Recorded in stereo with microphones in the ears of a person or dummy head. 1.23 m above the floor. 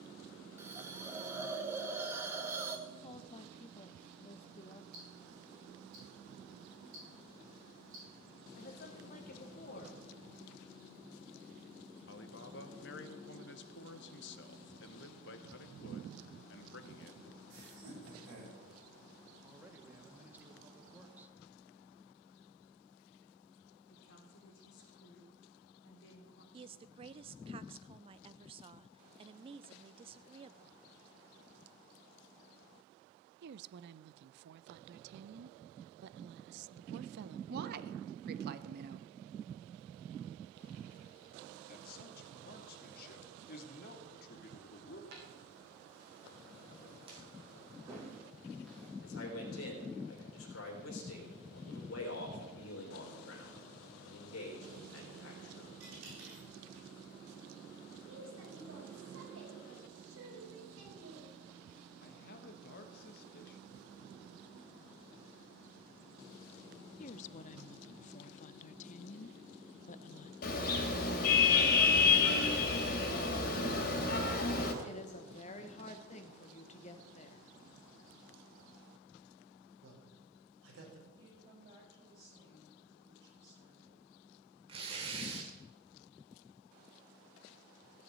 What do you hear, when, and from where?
0.6 s a hiss: 20° right (ahead or behind), 1.4 m
2.9 s a woman speaking: 35° left (ahead or behind), 0.9 m
4.9 s ticking: 65° right (ahead or behind), 5.5 m
8.6 s a woman speaking: 50° left (ahead or behind), 2 m
12.1 s a man speaking: 60° left (ahead or behind), 1.2 m
17.5 s laughter: 50° right (ahead or behind), 8 m
19.4 s a man speaking: 15° right (ahead or behind), 1.4 m
23.9 s a woman speaking: 65° left (ahead or behind), 3 m
26.5 s a woman speaking: 25° right (ahead or behind), 0.5 m
33.4 s a woman speaking: 70° right (ahead or behind), 0.7 m
37.5 s a woman speaking: 60° right (ahead or behind), 1.1 m
41.7 s a man speaking: 50° left (ahead or behind), 2.5 m
45.1 s footsteps: 55° right (ahead or behind), 4 m; by 48.9 s 5° left (ahead or behind), 3.5 m
49.0 s a man speaking: 85° left, 3.5 m
55.8 s a dropped coin: 65° right (ahead or behind), 7.5 m
58.0 s a woman speaking: 75° right (ahead or behind), 4.5 m
62.0 s a man speaking: 55° left (ahead or behind), 1.1 m
67.0 s a woman speaking: 40° left (ahead or behind), 0.6 m
70.4 s a car horn: 55° left (ahead or behind), 2.5 m
74.8 s a woman speaking: 40° left (ahead or behind), 1.3 m
79.8 s a man speaking: 65° right (ahead or behind), 5 m
81.2 s a woman speaking: 25° right (ahead or behind), 6 m
84.7 s tearing paper: 25° right (ahead or behind), 1.8 m